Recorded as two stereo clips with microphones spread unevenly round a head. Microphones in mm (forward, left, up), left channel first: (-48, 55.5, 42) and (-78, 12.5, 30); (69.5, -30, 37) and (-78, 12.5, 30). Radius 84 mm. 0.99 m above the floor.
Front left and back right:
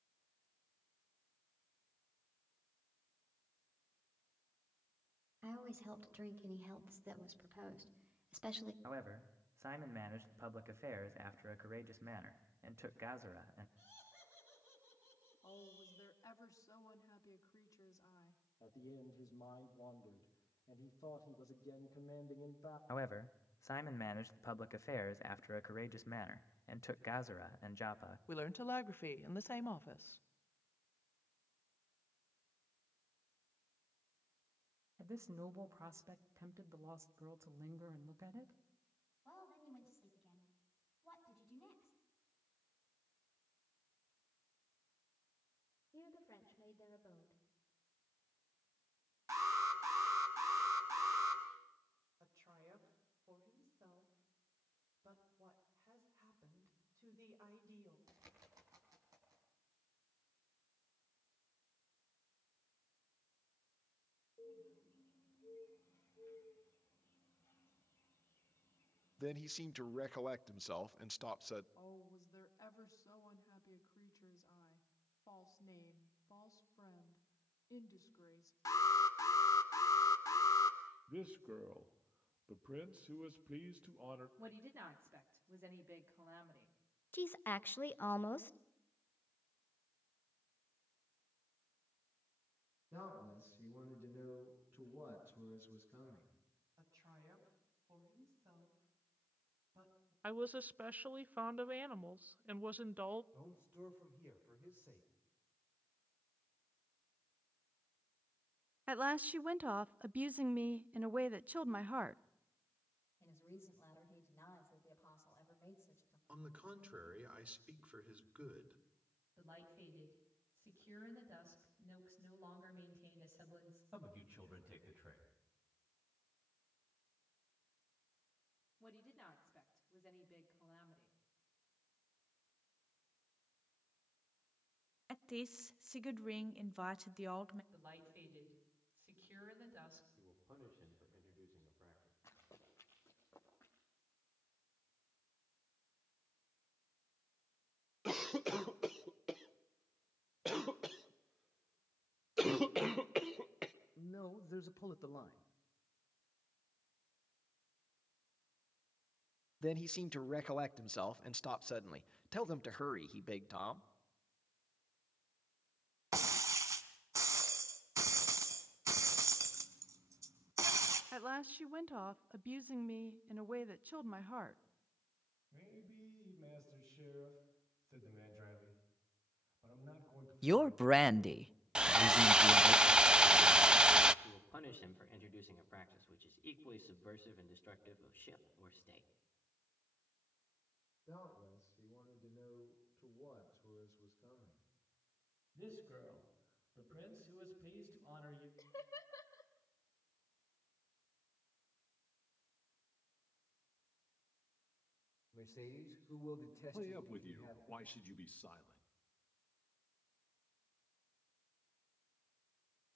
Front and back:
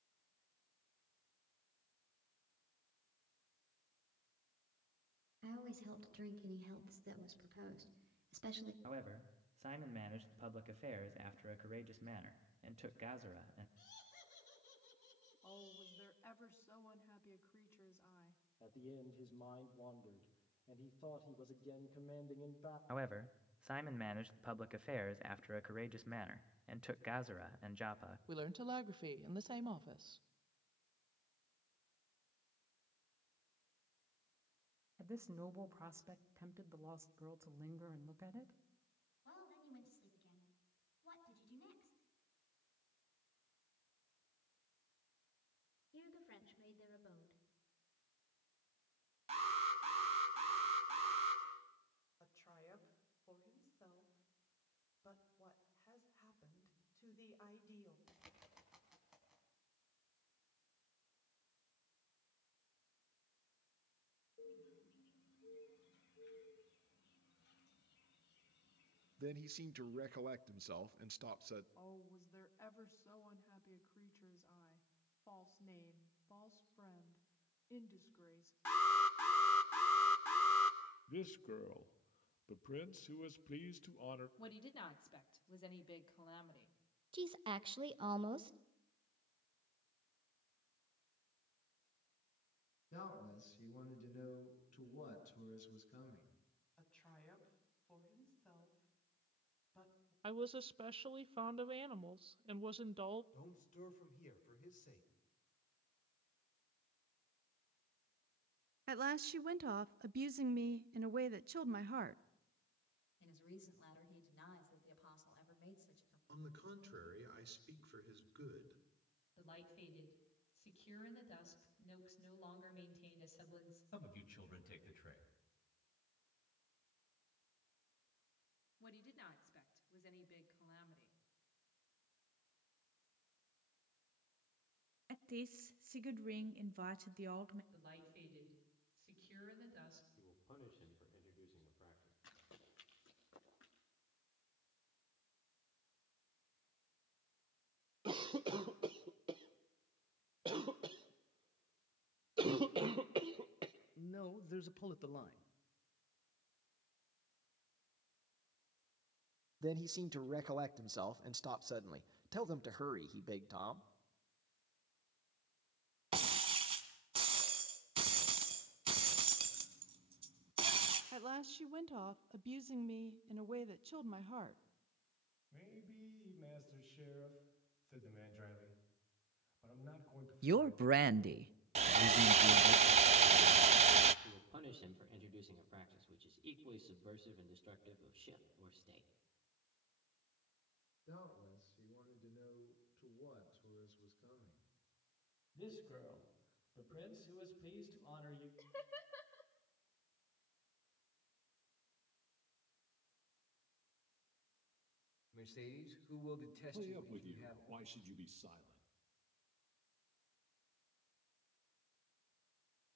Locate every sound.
5.4 s a woman speaking: 165° right, 5.5 m; by 8.7 s 155° left, 1.6 m
8.8 s a man speaking: 150° right, 1.7 m
13.8 s laughter: 55° right, 9.5 m
15.4 s a woman speaking: 60° left, 2.5 m
18.6 s a man speaking: 45° left, 3 m
22.9 s a man speaking: 80° left, 1.1 m
28.3 s a woman speaking: 105° left, 0.8 m
35.0 s a woman speaking: 125° right, 1.8 m
39.2 s a woman speaking: 40° right, 7.5 m
45.9 s a woman speaking: 5° right, 4 m
49.3 s an alarm: 145° right, 5.5 m
52.2 s a woman speaking: 90° right, 5 m
58.1 s a bird: 110° right, 4 m
64.4 s a bird: 10° right, 1.5 m
69.2 s a man speaking: 150° left, 0.7 m
71.8 s a woman speaking: 60° left, 2.5 m
78.7 s an alarm: 60° left, 3 m
81.1 s a man speaking: 55° right, 1.3 m
84.4 s a woman speaking: 75° right, 2 m
87.1 s a woman speaking: 110° left, 1.0 m
92.9 s a man speaking: 60° right, 7.5 m
96.8 s a woman speaking: 100° right, 8 m
100.2 s a woman speaking: 155° right, 0.7 m
103.3 s a man speaking: 55° right, 4.5 m
108.9 s a woman speaking: straight behind, 0.6 m
113.2 s a woman speaking: 15° right, 5 m
116.3 s a man speaking: 175° left, 3.5 m
119.4 s a woman speaking: 65° right, 6 m
123.9 s a man speaking: 50° right, 5.5 m
128.8 s a woman speaking: 35° right, 3 m
135.1 s a woman speaking: 165° left, 1.4 m
137.7 s a woman speaking: 170° right, 8 m
140.2 s a man speaking: 75° right, 3.5 m
142.2 s running footsteps: 15° right, 5 m; by 143.7 s 20° right, 4.5 m
148.1 s a cough: 175° left, 0.9 m
154.0 s a man speaking: 20° left, 1.0 m
159.6 s a man speaking: 135° left, 0.8 m
166.1 s breaking glass: 145° right, 1.3 m
171.1 s a woman speaking: 160° right, 0.7 m
175.5 s a man speaking: 105° right, 6.5 m
180.4 s a man speaking: 155° left, 0.5 m
181.8 s sawing: 150° left, 0.6 m
184.2 s a man speaking: 110° left, 2 m
191.1 s a man speaking: 30° right, 3 m
195.6 s a man speaking: 80° right, 8 m
198.6 s laughter: 60° left, 3 m
205.3 s a man speaking: 5° right, 4.5 m
206.7 s a man speaking: 120° left, 1.7 m